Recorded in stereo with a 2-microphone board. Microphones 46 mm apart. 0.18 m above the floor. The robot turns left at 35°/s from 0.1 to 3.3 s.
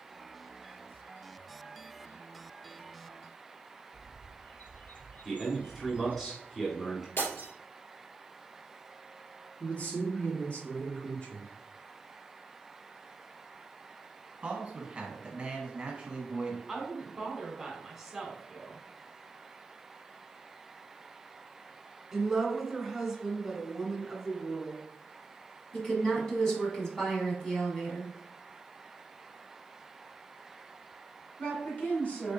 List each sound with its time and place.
3.9 s a bird: 45° left (ahead or behind), 0.8 m
5.2 s a man speaking: 5° left (ahead or behind), 1.3 m
7.2 s breaking glass: 60° left (ahead or behind), 2 m
9.6 s a man speaking: 35° left (ahead or behind), 1.8 m
14.4 s a man speaking: 25° right (ahead or behind), 1.2 m
16.7 s a woman speaking: centre (ahead or behind), 1.3 m
22.1 s a woman speaking: 5° right (ahead or behind), 1.4 m
25.7 s a woman speaking: 20° left (ahead or behind), 1.5 m
31.4 s a woman speaking: 35° left (ahead or behind), 1.9 m